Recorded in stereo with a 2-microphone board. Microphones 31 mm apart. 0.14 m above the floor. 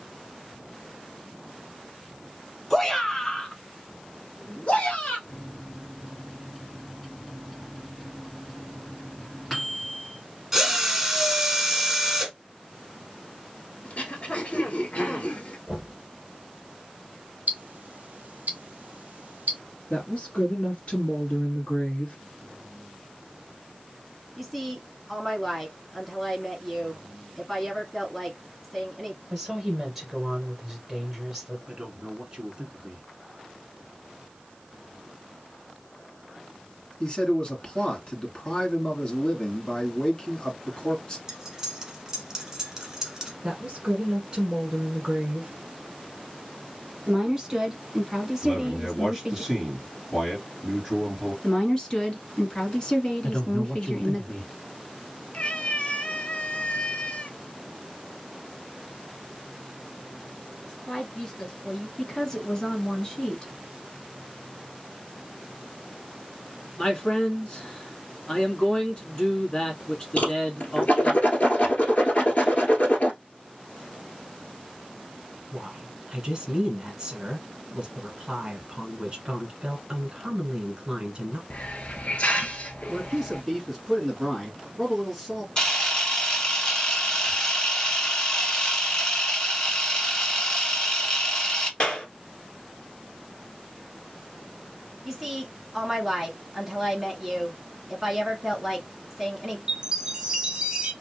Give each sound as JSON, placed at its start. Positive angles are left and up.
{"t": 2.7, "sound": "a shout", "side_deg": 5, "distance_m": 1.4}
{"t": 5.3, "sound": "a microwave", "side_deg": 5, "distance_m": 1.5}
{"t": 10.5, "sound": "a drill", "side_deg": -15, "distance_m": 0.9}
{"t": 13.8, "sound": "throat clearing", "side_deg": 55, "distance_m": 1.1}
{"t": 15.7, "sound": "knocking", "side_deg": 10, "distance_m": 1.7}
{"t": 17.5, "sound": "ticking", "side_deg": -70, "distance_m": 0.7}
{"t": 19.9, "sound": "a woman speaking", "side_deg": 35, "distance_m": 1.4}
{"t": 24.4, "sound": "a woman speaking", "side_deg": 5, "distance_m": 1.5}
{"t": 29.3, "sound": "a woman speaking", "side_deg": -10, "distance_m": 1.9}
{"t": 31.7, "sound": "a man speaking", "side_deg": -20, "distance_m": 1.3}
{"t": 37.0, "sound": "a man speaking", "side_deg": 30, "distance_m": 1.4}
{"t": 41.3, "sound": "cutlery clinking", "side_deg": -20, "distance_m": 0.9}
{"t": 43.4, "sound": "a woman speaking", "side_deg": -25, "distance_m": 1.2}
{"t": 47.1, "sound": "a woman speaking", "side_deg": -20, "distance_m": 1.1}
{"t": 48.4, "sound": "a man speaking", "side_deg": -15, "distance_m": 1.9}
{"t": 51.4, "sound": "a woman speaking", "side_deg": 25, "distance_m": 1.3}
{"t": 53.2, "sound": "a man speaking", "side_deg": 35, "distance_m": 1.9}
{"t": 55.3, "sound": "a cat meowing", "side_deg": 45, "distance_m": 0.5}
{"t": 60.6, "sound": "a woman speaking", "side_deg": 10, "distance_m": 1.7}
{"t": 62.0, "sound": "a woman speaking", "side_deg": 20, "distance_m": 1.1}
{"t": 66.8, "sound": "a man speaking", "side_deg": 30, "distance_m": 1.5}
{"t": 70.2, "sound": "a whoosh", "side_deg": 55, "distance_m": 1.4}
{"t": 75.5, "sound": "a woman speaking", "side_deg": -30, "distance_m": 1.2}
{"t": 81.5, "sound": "a hiss", "side_deg": 50, "distance_m": 0.6}
{"t": 82.9, "sound": "a man speaking", "side_deg": -5, "distance_m": 1.4}
{"t": 85.6, "sound": "a camera shutter", "side_deg": 25, "distance_m": 1.3}
{"t": 91.8, "sound": "a clap", "side_deg": 35, "distance_m": 1.4}
{"t": 95.0, "sound": "a woman speaking", "side_deg": -10, "distance_m": 1.4}
{"t": 99.7, "sound": "a chime", "side_deg": -25, "distance_m": 1.0}